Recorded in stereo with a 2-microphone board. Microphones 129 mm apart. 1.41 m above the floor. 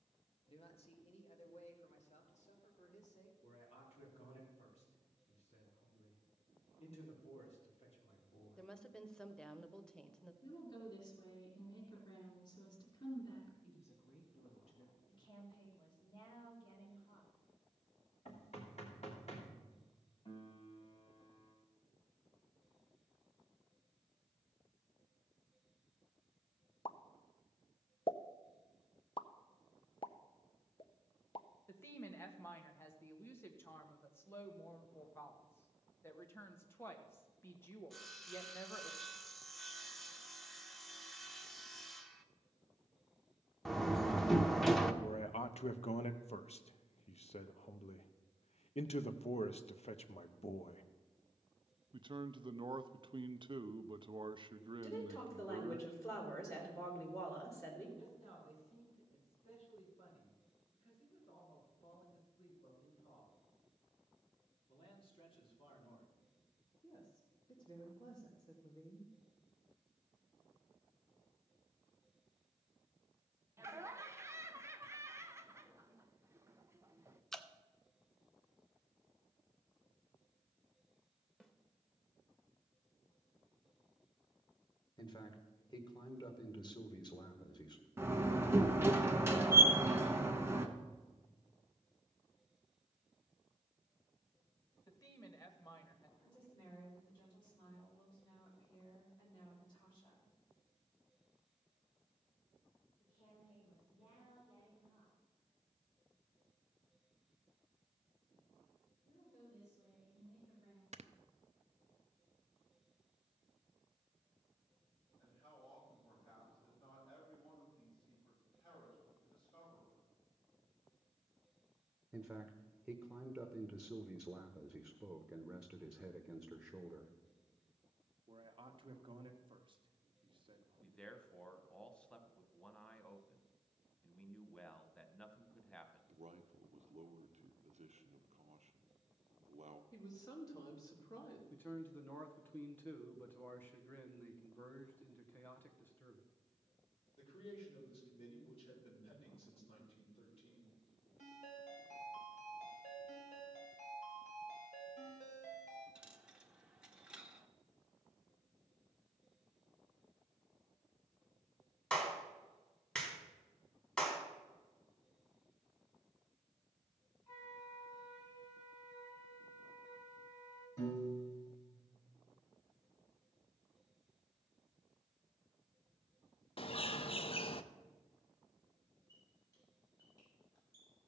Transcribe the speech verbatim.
I do not see any other way for myself to suffer for his sake. Where I ought to have gone in first, instead of wandering into the forest to fetch my boy. There must have been some damnable taint in the... We will go this way and make a round so as to come back. It is a great blow to the... The campaign was now getting hot. The theme in F minor has the elusive charm of a slow, mournful valse that returns twice, bejeweled, yet never... Where I ought to have gone at first, he said humbly, into the forest to fetch my boy. We turned to the north between two, but to our chagrin... Didn't talk the language of flowers at Bogliwalla, said we? Just now they seemed especially funny, because he was almost falling asleep while he talked. The land stretches far north. Yes, it's very pleasant, said Levine. In fact, he climbed up into Sylvie's lap as he... The theme in F minor... Miss Mary, with a gentle smile, looked now at Pierre and now at Natasha. The campaign was now getting hot. We will go this way and make a round. And how often, perhaps, did not every one of these secrets perish with the discoverer? In fact, he climbed up into Sylvie's lap as he spoke and rested his head against her shoulder. Where I ought to have gone at first, he said. We therefore all slept with one eye open, and we knew well that nothing could happen. The rifle was lowered to a position of caution. Allow. He was sometimes surprised. We turned to the north between two, but to our chagrin they converged into chaotic disturbance. The creation of this committee, which had been pending since nineteen thirteen,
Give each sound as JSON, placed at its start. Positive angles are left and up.
{"t": 0.5, "sound": "a man speaking", "side_deg": 50, "distance_m": 1.6}
{"t": 3.4, "sound": "a man speaking", "side_deg": 65, "distance_m": 4.0}
{"t": 8.6, "sound": "a woman speaking", "side_deg": 5, "distance_m": 1.0}
{"t": 10.4, "sound": "a woman speaking", "side_deg": 35, "distance_m": 3.0}
{"t": 13.6, "sound": "a woman speaking", "side_deg": 65, "distance_m": 1.7}
{"t": 15.1, "sound": "a woman speaking", "side_deg": 40, "distance_m": 3.0}
{"t": 18.2, "sound": "knocking", "side_deg": 60, "distance_m": 2.5}
{"t": 20.2, "sound": "a piano", "side_deg": 40, "distance_m": 1.8}
{"t": 26.9, "sound": "a pop", "side_deg": 45, "distance_m": 0.5}
{"t": 31.7, "sound": "a woman speaking", "side_deg": 20, "distance_m": 1.3}
{"t": 37.9, "sound": "sawing", "side_deg": 0, "distance_m": 0.9}
{"t": 43.6, "sound": "a door slam", "side_deg": 0, "distance_m": 0.8}
{"t": 45.0, "sound": "a man speaking", "side_deg": 60, "distance_m": 0.7}
{"t": 51.9, "sound": "a man speaking", "side_deg": -40, "distance_m": 0.6}
{"t": 54.8, "sound": "a woman speaking", "side_deg": 25, "distance_m": 3.5}
{"t": 58.0, "sound": "a man speaking", "side_deg": 55, "distance_m": 5.5}
{"t": 64.7, "sound": "a man speaking", "side_deg": 50, "distance_m": 3.5}
{"t": 66.8, "sound": "a woman speaking", "side_deg": 40, "distance_m": 1.6}
{"t": 73.6, "sound": "laughter", "side_deg": -20, "distance_m": 0.9}
{"t": 77.3, "sound": "dripping", "side_deg": 5, "distance_m": 0.6}
{"t": 81.4, "sound": "a snare drum", "side_deg": 5, "distance_m": 1.0}
{"t": 85.0, "sound": "a man speaking", "side_deg": 40, "distance_m": 1.5}
{"t": 88.0, "sound": "a door slam", "side_deg": -20, "distance_m": 1.0}
{"t": 94.9, "sound": "a woman speaking", "side_deg": 30, "distance_m": 1.5}
{"t": 96.2, "sound": "a woman speaking", "side_deg": 40, "distance_m": 7.0}
{"t": 103.0, "sound": "a woman speaking", "side_deg": 55, "distance_m": 5.5}
{"t": 109.0, "sound": "a woman speaking", "side_deg": 65, "distance_m": 5.5}
{"t": 110.9, "sound": "snoring", "side_deg": -70, "distance_m": 0.5}
{"t": 115.2, "sound": "a man speaking", "side_deg": 45, "distance_m": 5.5}
{"t": 122.1, "sound": "a man speaking", "side_deg": -10, "distance_m": 0.8}
{"t": 128.3, "sound": "a man speaking", "side_deg": -45, "distance_m": 1.2}
{"t": 130.8, "sound": "a man speaking", "side_deg": 10, "distance_m": 1.2}
{"t": 136.1, "sound": "a man speaking", "side_deg": -70, "distance_m": 0.9}
{"t": 139.9, "sound": "a woman speaking", "side_deg": 30, "distance_m": 2.5}
{"t": 141.5, "sound": "a man speaking", "side_deg": 15, "distance_m": 1.1}
{"t": 147.2, "sound": "a man speaking", "side_deg": 50, "distance_m": 5.0}
{"t": 151.2, "sound": "a ringtone", "side_deg": 80, "distance_m": 3.5}
{"t": 155.9, "sound": "a dropped coin", "side_deg": -10, "distance_m": 0.9}
{"t": 161.9, "sound": "a clap", "side_deg": 10, "distance_m": 2.5}
{"t": 167.3, "sound": "a flute", "side_deg": 25, "distance_m": 3.0}
{"t": 170.8, "sound": "a piano", "side_deg": 25, "distance_m": 4.5}
{"t": 176.6, "sound": "a bird", "side_deg": 50, "distance_m": 0.5}
{"t": 179.1, "sound": "a squeak", "side_deg": 35, "distance_m": 7.0}